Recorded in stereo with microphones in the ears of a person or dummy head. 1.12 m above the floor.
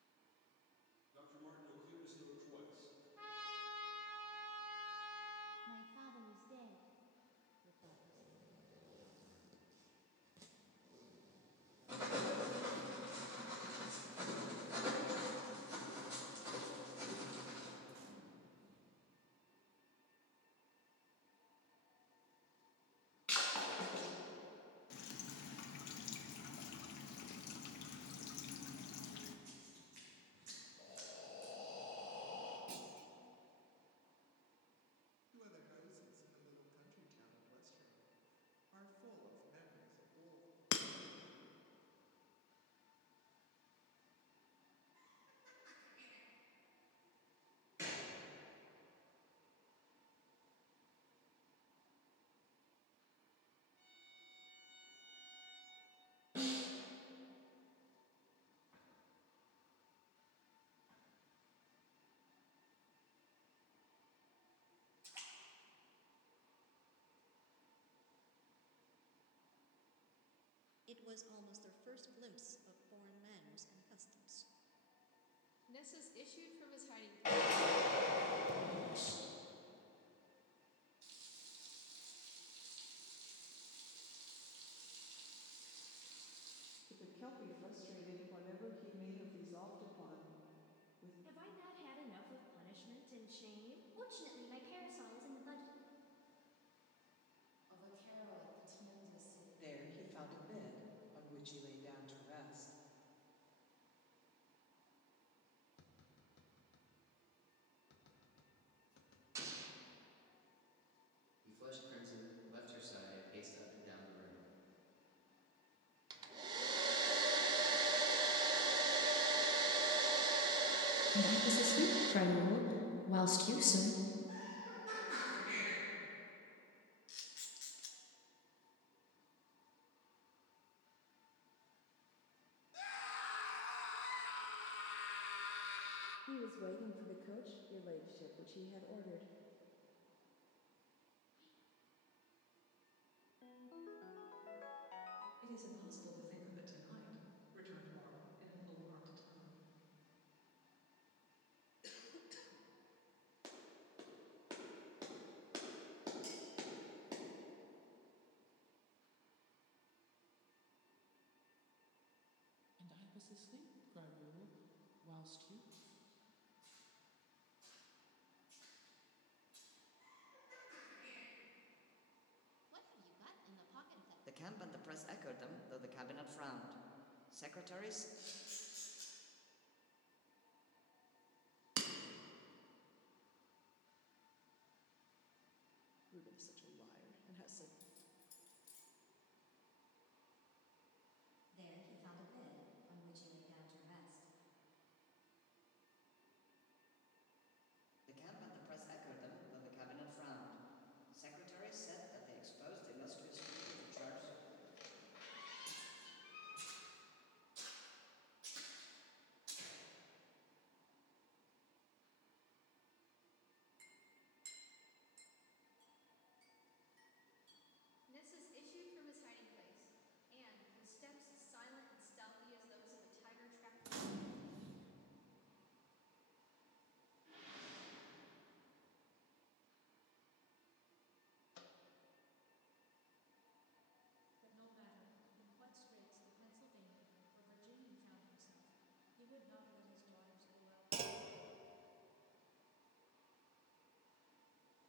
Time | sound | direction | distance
1.1 | a man speaking | 40° right (ahead or behind) | 3 m
3.2 | a trumpet | 10° right (ahead or behind) | 1.3 m
5.7 | a man speaking | 40° right (ahead or behind) | 0.6 m
7.8 | a zipper | 20° right (ahead or behind) | 1.0 m
11.9 | writing | 20° right (ahead or behind) | 2.5 m
17.8 | a gunshot | 60° right (ahead or behind) | 0.9 m
23.3 | breaking glass | 10° left (ahead or behind) | 2 m
24.9 | dripping | 65° left (ahead or behind) | 0.8 m
29.4 | footsteps | 55° right (ahead or behind) | 2.5 m
30.8 | breathing | 35° left (ahead or behind) | 2 m
32.7 | a clunk | 55° right (ahead or behind) | 0.5 m
35.3 | a woman speaking | 60° right (ahead or behind) | 1.1 m
40.7 | breaking glass | 65° left (ahead or behind) | 0.6 m
44.9 | laughter | 85° right | 3 m
47.8 | a gunshot | 15° right (ahead or behind) | 2.5 m
53.8 | a violin | 75° right (ahead or behind) | 3 m
56.4 | a snare drum | 20° right (ahead or behind) | 3 m
58.7 | a drawer | 5° right (ahead or behind) | 3 m
65.0 | a splash | 15° right (ahead or behind) | 2 m
70.9 | a woman speaking | 40° right (ahead or behind) | 0.5 m
75.7 | a woman speaking | 30° left (ahead or behind) | 0.7 m
77.2 | a drill | 40° left (ahead or behind) | 3 m
81.0 | a running tap | 70° right (ahead or behind) | 1.5 m
86.9 | a woman speaking | 10° left (ahead or behind) | 1.2 m
91.2 | a woman speaking | 15° right (ahead or behind) | 0.8 m
94.0 | a woman speaking | 20° right (ahead or behind) | 1.6 m
97.7 | a woman speaking | 65° right (ahead or behind) | 3 m
99.5 | a woman speaking | 5° left (ahead or behind) | 2.5 m
105.8 | tapping | 60° left (ahead or behind) | 1.1 m
109.3 | an explosion | 15° right (ahead or behind) | 0.7 m
111.4 | a man speaking | 55° right (ahead or behind) | 2.5 m
116.1 | a hair dryer | 30° right (ahead or behind) | 0.7 m
121.1 | a woman speaking | 45° left (ahead or behind) | 0.9 m
124.3 | laughter | 30° right (ahead or behind) | 3.5 m
127.1 | a camera shutter | 60° left (ahead or behind) | 1.0 m
132.7 | a scream | 60° left (ahead or behind) | 1.0 m
136.3 | a woman speaking | 40° left (ahead or behind) | 0.6 m
141.4 | whispering | 20° left (ahead or behind) | 2.5 m
143.4 | a ringtone | 40° left (ahead or behind) | 0.6 m
145.4 | a woman speaking | 65° right (ahead or behind) | 3 m
151.8 | a cough | 45° left (ahead or behind) | 0.9 m
153.4 | a clap | 25° right (ahead or behind) | 1.5 m
156.2 | dishes clattering | 15° right (ahead or behind) | 3.5 m
162.8 | a woman speaking | 30° right (ahead or behind) | 0.9 m
165.7 | footsteps | 15° right (ahead or behind) | 2 m
170.0 | laughter | 50° right (ahead or behind) | 3.5 m
172.7 | a woman speaking | 85° right | 0.8 m
174.3 | a man speaking | 5° right (ahead or behind) | 0.8 m
178.2 | a camera shutter | 20° left (ahead or behind) | 3 m
181.8 | breaking glass | 80° right | 0.9 m
186.1 | a woman speaking | 10° left (ahead or behind) | 0.7 m
187.8 | keys jangling | 50° left (ahead or behind) | 1.9 m
191.5 | a woman speaking | 80° right | 2.5 m
198.1 | a man speaking | 50° left (ahead or behind) | 2 m
203.4 | a squeak | 55° left (ahead or behind) | 1.5 m
205.7 | footsteps | 40° right (ahead or behind) | 2 m
209.6 | a gunshot | 75° right (ahead or behind) | 2.5 m
213.8 | a clink | 75° right (ahead or behind) | 2.5 m
218.1 | a woman speaking | 10° left (ahead or behind) | 1.8 m
223.8 | a gunshot | 75° right (ahead or behind) | 0.7 m
227.2 | a whoosh | 45° right (ahead or behind) | 1.8 m
231.6 | a microwave | 70° left (ahead or behind) | 0.9 m
234.4 | a woman speaking | 70° right (ahead or behind) | 1.6 m
240.9 | a clunk | 30° right (ahead or behind) | 0.5 m